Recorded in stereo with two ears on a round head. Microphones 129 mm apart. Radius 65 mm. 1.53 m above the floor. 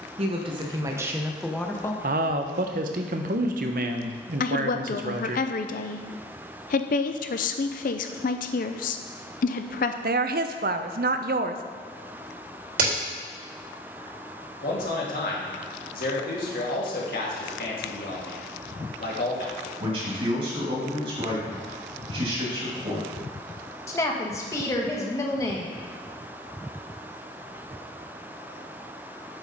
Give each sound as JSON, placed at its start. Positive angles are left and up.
{"t": 0.2, "sound": "a woman speaking", "side_deg": -45, "distance_m": 1.3}
{"t": 2.0, "sound": "a man speaking", "side_deg": -70, "distance_m": 0.9}
{"t": 4.4, "sound": "a woman speaking", "side_deg": 65, "distance_m": 0.7}
{"t": 10.0, "sound": "a woman speaking", "side_deg": -70, "distance_m": 0.6}
{"t": 12.8, "sound": "a crack", "side_deg": -65, "distance_m": 4.0}
{"t": 14.6, "sound": "a man speaking", "side_deg": 70, "distance_m": 2.0}
{"t": 19.8, "sound": "a man speaking", "side_deg": -45, "distance_m": 2.5}
{"t": 23.9, "sound": "a woman speaking", "side_deg": 20, "distance_m": 1.4}